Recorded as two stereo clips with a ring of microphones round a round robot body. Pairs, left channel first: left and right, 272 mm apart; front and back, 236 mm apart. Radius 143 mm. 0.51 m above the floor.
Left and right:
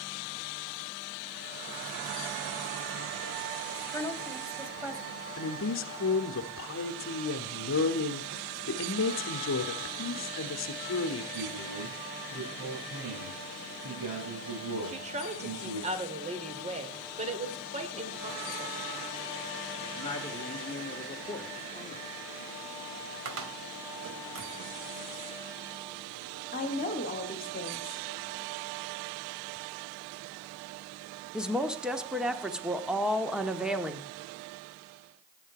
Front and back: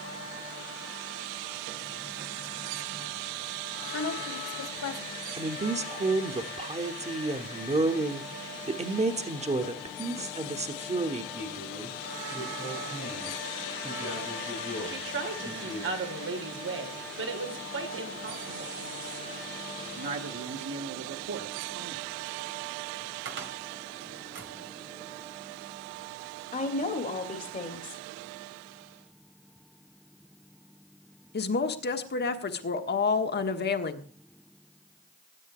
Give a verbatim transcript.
And in these homes of piety and learning, the inmates enjoy the peace and the security. She tried to keep out of the lady's way, but it was quite impossible. Neither one's name was reported. I know all these things. His most desperate efforts were all unavailing.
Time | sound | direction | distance
3.9 | a woman speaking | 15° left | 1.8 m
5.4 | a woman speaking | 120° left | 1.2 m
11.3 | a man speaking | 105° right | 6 m
14.9 | a woman speaking | 150° right | 2.5 m
19.9 | a man speaking | 160° left | 1.5 m
23.2 | a cupboard door | 130° right | 1.6 m
26.5 | a woman speaking | 45° left | 1.7 m
31.3 | a woman speaking | 5° right | 1.4 m